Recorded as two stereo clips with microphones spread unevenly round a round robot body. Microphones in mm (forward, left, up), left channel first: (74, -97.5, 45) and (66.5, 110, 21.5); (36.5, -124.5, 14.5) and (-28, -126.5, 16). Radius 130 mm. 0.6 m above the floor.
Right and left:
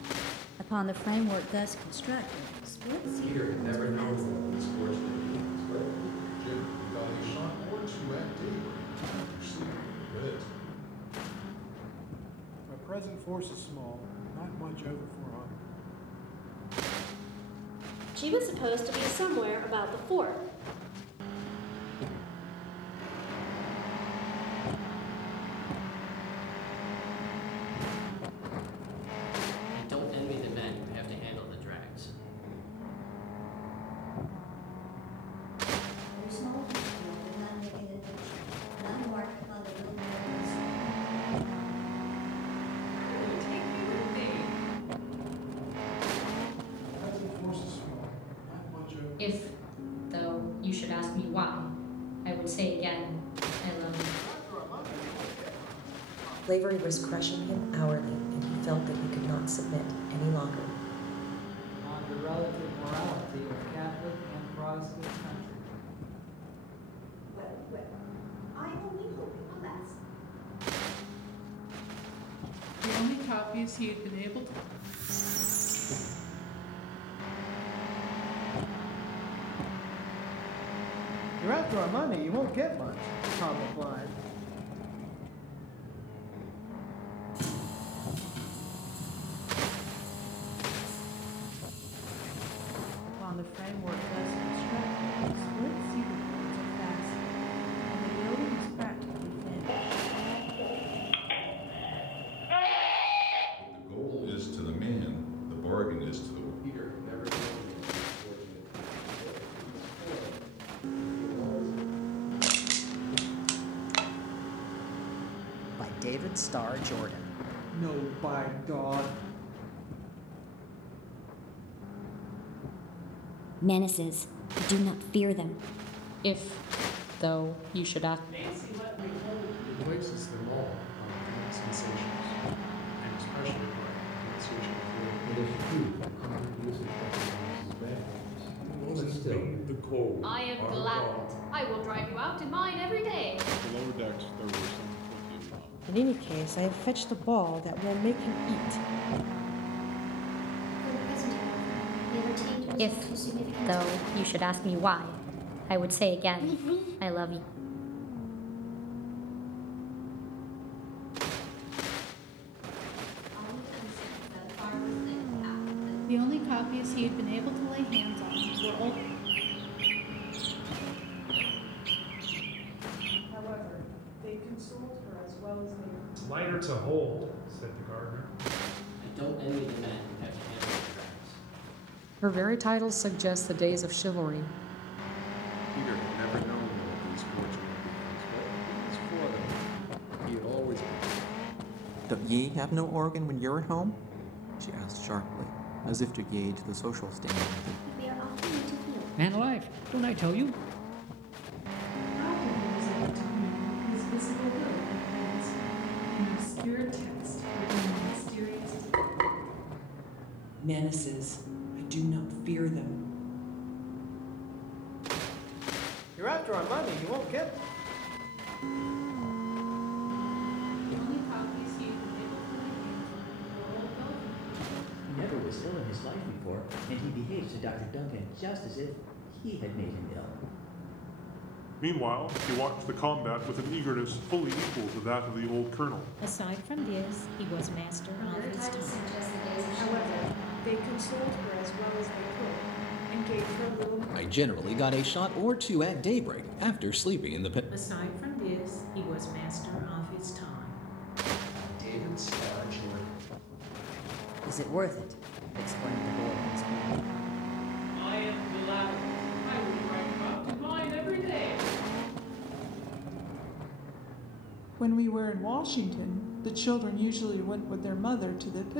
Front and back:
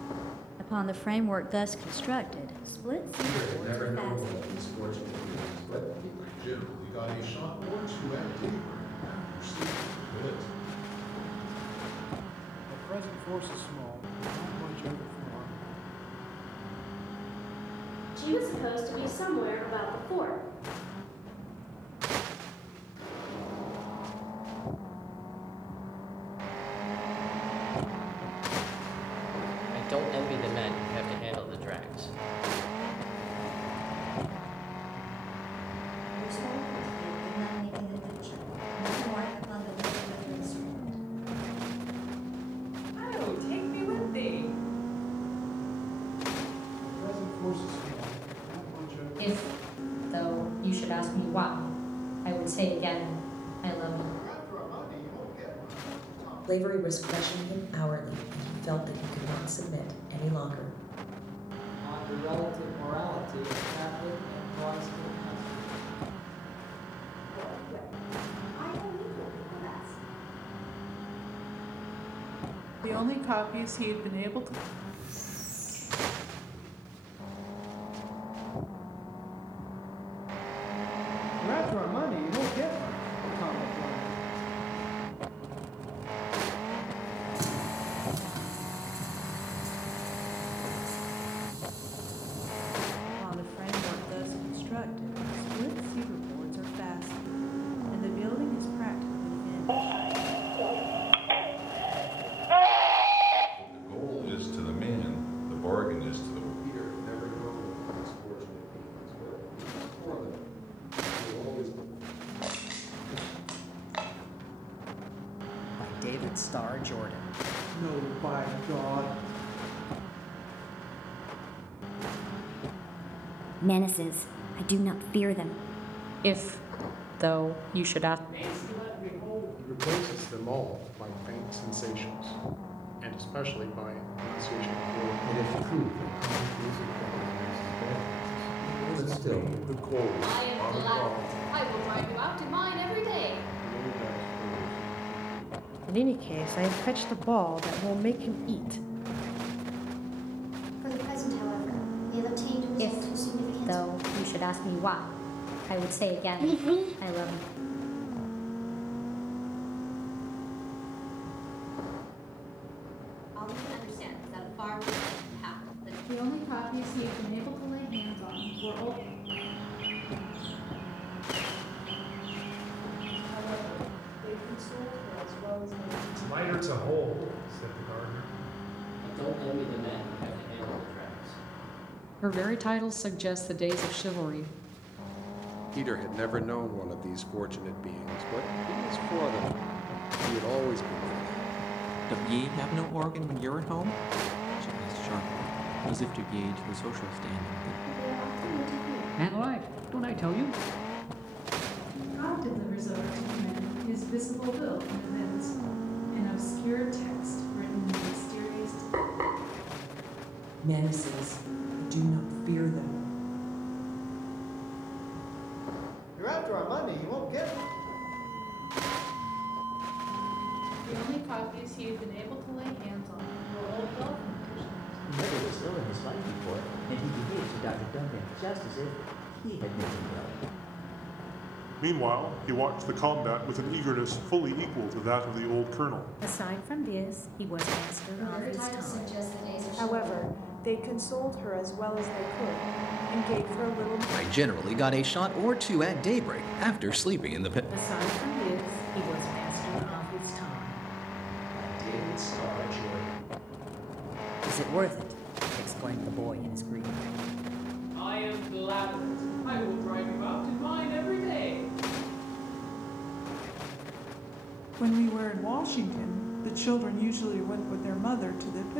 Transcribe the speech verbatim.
Upon the framework thus constructed, split cedar boards are fastened. Jim, you got a shot or two at the present force is small, not much over for armor. Jim is supposed to be somewhere about the fort. I don't envy the men who have to handle the drags. If, though, you should ask me why, I would say again, I love you. Slavery was crushing him hourly, and he felt that he could not submit any longer. On the relative morality of Catholic and Protestant countries. I don't need to on that. The only copies he had been able to You're after our money, you won't get much, Tom McBride. On the framework thus constructed, split cedar boards are fastened, and the building is practically finished. The goal is to the man, the bargain is to the Peter. Never go. David Starr Jordan. No, by God. Menaces. Do not fear them. If, though, you should ask. Replaces them all by faint sensations, and especially by pronunciation of it is true. But still, the cold. I am glad. I will drive you out to mine every day. In any case, I have fetched a ball that will make you eat. For the present, however, the obtained result if, was significant. Though you should ask me why, I would say again, I love you. All you can understand is that a far more thing happened. The only copies he had been able to lay hands on were open. However, they consoled her as well as they It's lighter to hold, said the gardener. I don't envy the men who have to handle the drags. Her very title suggests the days of chivalry. Peter had never known one of these fortunate beings, but he was for them. He had always been. Don't ye have no organ when you're at home? She asked sharply, as if to gauge the social standing of it. Man alive, don't I tell you? How did he resolve to keep his visible will and his an obscure text written in mysterious menaces? Do not fear them. You're after our money, you won't get it. The only copies he had been able to lay hands on were old Dolphin. He never was ill in his life before, and he behaved to Doctor Duncan just as if he had made him ill. Meanwhile, he watched the combat with an eagerness fully equal to that of the old colonel. Aside from this, he was master of his time. However, they consoled her as well as they could, and gave her a little more. I generally got a shot or two at daybreak after sleeping in the pit. Aside from this, he was master of his time. David Starr Jordan. Is it worth it? Exclaimed the boy in his ear. I am glad of it. I will drive you out to mine every day. When we were in Washington, the children usually went with their mother to the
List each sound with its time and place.
0.6 s a woman speaking: 130° left, 0.6 m; by 4.2 s 65° right, 1.9 m
3.2 s a man speaking: 30° right, 7.5 m
6.2 s a man speaking: 15° right, 3 m
12.7 s a man speaking: 170° right, 1.2 m
18.2 s a woman speaking: 30° left, 2.5 m
23.0 s an explosion: 15° right, 5.5 m
29.7 s a man speaking: 100° right, 2.5 m
36.1 s a woman speaking: 40° right, 5 m
43.0 s a woman speaking: 55° right, 3.5 m
46.8 s a man speaking: 20° right, 7.5 m
49.2 s a woman speaking: 50° right, 4.5 m
54.1 s a man speaking: 15° right, 7.5 m
56.5 s a woman speaking: 15° right, 2.5 m
61.8 s a man speaking: 170° left, 2 m
67.3 s a woman speaking: 50° right, 8 m
72.8 s a woman speaking: 140° right, 1.6 m
74.6 s a squeak: 100° left, 1.2 m
81.4 s a man speaking: 30° left, 1.4 m
87.3 s a running tap: 155° right, 3.5 m
93.1 s a woman speaking: 175° right, 1.2 m
99.7 s a baby crying: 140° right, 1.0 m
103.6 s a man speaking: 60° right, 3.5 m
106.6 s a man speaking: 40° right, 5.5 m
112.4 s crushing: 100° left, 0.8 m
115.8 s a man speaking: 10° right, 0.8 m
117.7 s a woman speaking: 155° left, 1.1 m
123.6 s a woman speaking: 35° right, 0.7 m
126.2 s a woman speaking: 155° right, 0.7 m
128.3 s a woman speaking: 30° right, 6 m
129.6 s a man speaking: 65° right, 2.5 m
135.2 s a man speaking: 160° right, 1.9 m
138.6 s a man speaking: 40° right, 2 m
140.2 s a woman speaking: straight behind, 2.5 m
143.6 s a man speaking: 55° left, 1.2 m
145.9 s a woman speaking: 45° right, 0.7 m
150.8 s a woman speaking: 40° right, 4 m
152.8 s a woman speaking: 25° left, 0.9 m
156.4 s a child speaking: 100° right, 0.6 m
163.3 s a woman speaking: 70° right, 5.5 m
166.1 s a woman speaking: 45° left, 1.3 m
167.9 s a bird: 110° left, 0.6 m
173.3 s a woman speaking: 175° right, 3.5 m
176.2 s a man speaking: 160° left, 2 m
179.0 s a man speaking: 25° right, 7 m
182.2 s a woman speaking: 70° left, 0.6 m
185.8 s a man speaking: 80° right, 1.0 m
192.1 s a man speaking: 80° left, 0.5 m
197.9 s a woman speaking: 140° left, 1.6 m
199.2 s a man speaking: 110° left, 0.7 m
202.2 s a woman speaking: 35° right, 7 m
208.9 s frying: 115° left, 3 m
210.6 s a woman speaking: 150° left, 1.6 m
216.2 s a man speaking: 5° right, 2.5 m
217.6 s a flute: 135° right, 1.6 m
220.8 s a woman speaking: 90° right, 3.5 m
225.1 s a man speaking: 40° right, 1.5 m
231.8 s a man speaking: 170° right, 1.1 m
236.2 s a woman speaking: 35° right, 1.0 m
238.2 s a woman speaking: 20° right, 6.5 m
239.8 s a woman speaking: 50° right, 1.8 m
244.2 s a man speaking: 70° right, 0.5 m
247.7 s a woman speaking: 60° right, 2.0 m
251.5 s a man speaking: 45° right, 7 m
254.5 s a man speaking: 165° right, 0.9 m
257.9 s a woman speaking: 40° right, 7.5 m
264.8 s a woman speaking: 20° right, 1.1 m